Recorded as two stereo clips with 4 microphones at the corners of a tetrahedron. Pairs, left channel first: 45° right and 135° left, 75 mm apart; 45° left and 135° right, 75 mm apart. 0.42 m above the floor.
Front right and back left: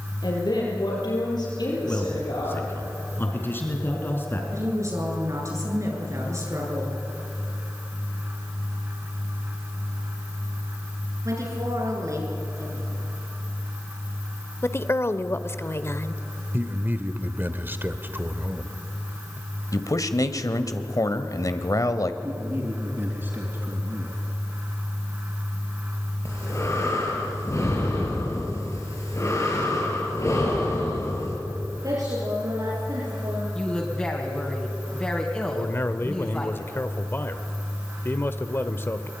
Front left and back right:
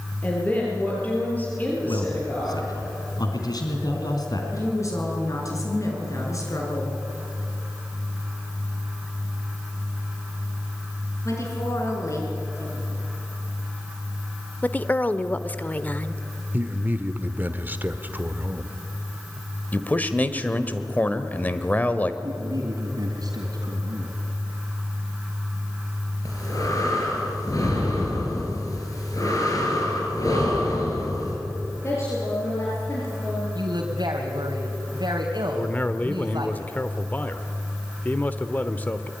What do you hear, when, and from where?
0.2 s a woman speaking: 20° right, 8.5 m
1.9 s a man speaking: 15° left, 3.5 m
4.5 s a woman speaking: 90° left, 7 m
11.2 s a woman speaking: 90° left, 7 m
14.6 s a woman speaking: 15° right, 1.0 m
16.5 s a man speaking: 175° left, 1.3 m
19.7 s a man speaking: 20° right, 1.6 m
22.2 s a man speaking: 165° right, 3.5 m
26.2 s breathing: 5° left, 5.5 m
31.8 s a woman speaking: 95° left, 7.5 m
33.5 s a woman speaking: 115° right, 3 m
35.5 s a man speaking: 10° right, 1.0 m